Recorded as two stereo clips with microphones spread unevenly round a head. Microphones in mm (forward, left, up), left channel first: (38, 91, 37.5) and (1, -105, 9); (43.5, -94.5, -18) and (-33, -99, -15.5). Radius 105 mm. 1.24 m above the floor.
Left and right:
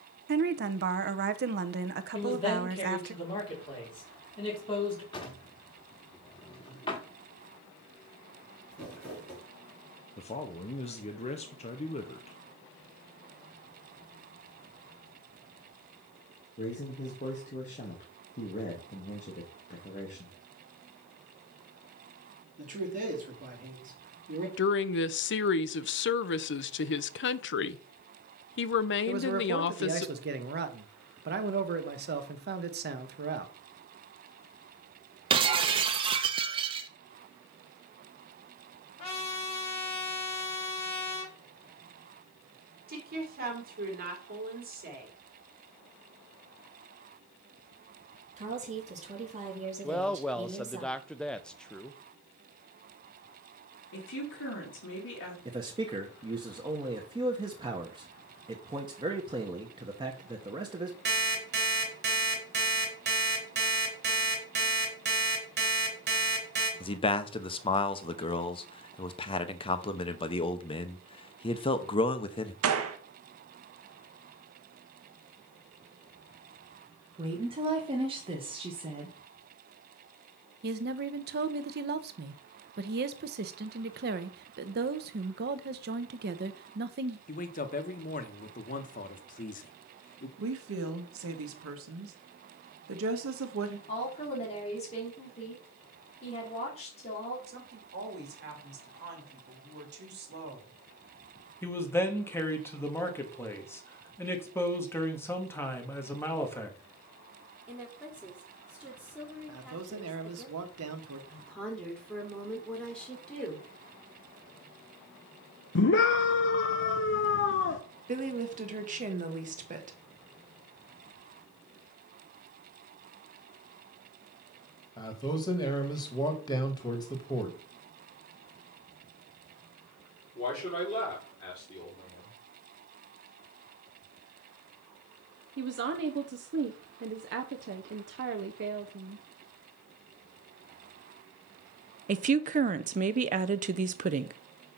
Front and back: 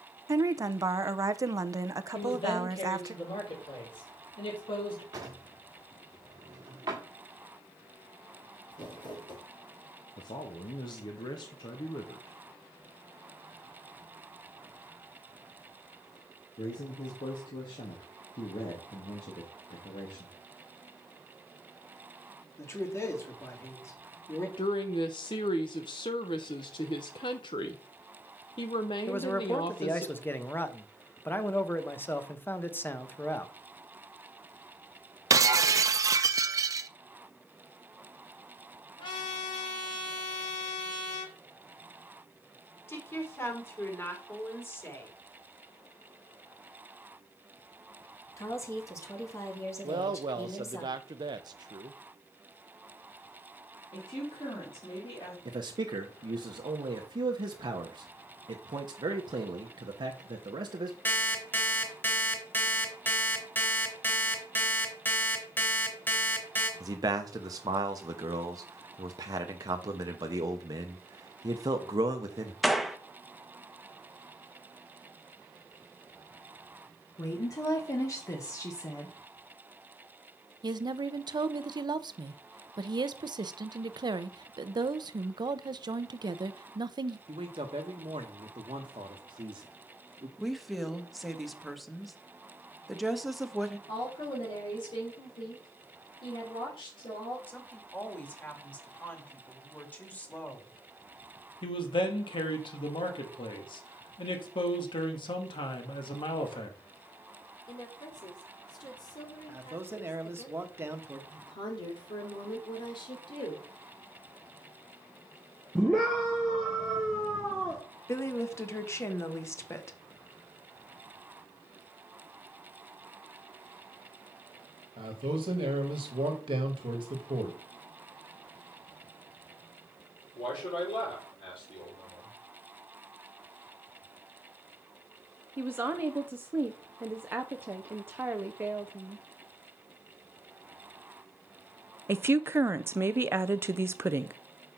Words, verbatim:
Henry Dunbar arrived in London a couple of hours after the marketplace and exposed. The following is the address which I delivered. Raising his voice to a shudder, he read and measured it, declaration. The truth is, replied Hayes, during this series of services to his country, he remained in the office. There was a report that the ice was getting rotten, but I went over it myself and found it sound throughout. Stick your thumb through a knothole and say. Charles Heath was twenty-five years of well, age. Well, well, said the doctor, that's true. A few currents may be out. If a speaker uses only a few of his powers, it points very plainly to the fact that the rest of his... As he basked in the smiles of the girls and was patted and complimented by the old men, he had felt growing within him. Wait until I finish this, she said. He has never even told me that he loves me, but he is persistent in declaring that those whom God has joined together, nothing... He waked up every morning with the one thought of pleasing. We feel, say these persons, the justice of what... All preliminaries being complete, he had watched till all... Something always happens to con people who are too slow. He was then carried to the marketplace and exposed during some time as a malefactor. In their places stood silver uh, those in Aramis walked down toward him. Pondered for a moment what I should do. No! Billy lifted her chin the least bit. Athos and Aramis walked down towards the port. Why should I laugh? Asked the old woman. He was unable to sleep, and his appetite entirely failed him. A few currants may be added to these pudding.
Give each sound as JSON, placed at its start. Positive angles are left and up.
{"t": 0.3, "sound": "a woman speaking", "azimuth_deg": -135, "distance_m": 0.7}
{"t": 2.1, "sound": "a man speaking", "azimuth_deg": 15, "distance_m": 4.0}
{"t": 5.1, "sound": "a drawer", "azimuth_deg": 140, "distance_m": 1.0}
{"t": 8.7, "sound": "crumpling", "azimuth_deg": -5, "distance_m": 4.0}
{"t": 10.2, "sound": "a man speaking", "azimuth_deg": 20, "distance_m": 0.7}
{"t": 16.6, "sound": "a man speaking", "azimuth_deg": 25, "distance_m": 1.5}
{"t": 22.6, "sound": "a man speaking", "azimuth_deg": -50, "distance_m": 3.0}
{"t": 24.6, "sound": "a woman speaking", "azimuth_deg": 45, "distance_m": 0.6}
{"t": 29.1, "sound": "a man speaking", "azimuth_deg": -60, "distance_m": 1.1}
{"t": 35.3, "sound": "breaking glass", "azimuth_deg": -170, "distance_m": 0.6}
{"t": 39.0, "sound": "a trumpet", "azimuth_deg": 15, "distance_m": 4.0}
{"t": 42.9, "sound": "a woman speaking", "azimuth_deg": -55, "distance_m": 3.5}
{"t": 48.4, "sound": "a woman speaking", "azimuth_deg": -45, "distance_m": 3.0}
{"t": 49.8, "sound": "a woman speaking", "azimuth_deg": 170, "distance_m": 0.5}
{"t": 53.9, "sound": "a woman speaking", "azimuth_deg": 50, "distance_m": 3.5}
{"t": 55.5, "sound": "a man speaking", "azimuth_deg": -165, "distance_m": 0.9}
{"t": 61.0, "sound": "an alarm clock", "azimuth_deg": -65, "distance_m": 3.5}
{"t": 66.8, "sound": "a man speaking", "azimuth_deg": 145, "distance_m": 0.7}
{"t": 72.6, "sound": "a gunshot", "azimuth_deg": -90, "distance_m": 1.1}
{"t": 77.2, "sound": "a woman speaking", "azimuth_deg": -40, "distance_m": 1.5}
{"t": 80.6, "sound": "a woman speaking", "azimuth_deg": -145, "distance_m": 0.7}
{"t": 87.3, "sound": "a man speaking", "azimuth_deg": 135, "distance_m": 0.8}
{"t": 90.4, "sound": "a woman speaking", "azimuth_deg": -85, "distance_m": 1.4}
{"t": 93.9, "sound": "a woman speaking", "azimuth_deg": 20, "distance_m": 3.0}
{"t": 97.5, "sound": "a woman speaking", "azimuth_deg": -65, "distance_m": 2.5}
{"t": 101.6, "sound": "a man speaking", "azimuth_deg": 0, "distance_m": 1.6}
{"t": 107.7, "sound": "a woman speaking", "azimuth_deg": -15, "distance_m": 3.5}
{"t": 109.5, "sound": "a man speaking", "azimuth_deg": -115, "distance_m": 1.3}
{"t": 111.3, "sound": "a woman speaking", "azimuth_deg": -5, "distance_m": 3.0}
{"t": 115.8, "sound": "a scream", "azimuth_deg": 90, "distance_m": 0.6}
{"t": 118.1, "sound": "a woman speaking", "azimuth_deg": -50, "distance_m": 1.6}
{"t": 125.0, "sound": "a man speaking", "azimuth_deg": 150, "distance_m": 1.1}
{"t": 130.3, "sound": "a man speaking", "azimuth_deg": 10, "distance_m": 4.5}
{"t": 135.6, "sound": "a woman speaking", "azimuth_deg": -115, "distance_m": 0.7}
{"t": 142.1, "sound": "a woman speaking", "azimuth_deg": -125, "distance_m": 0.6}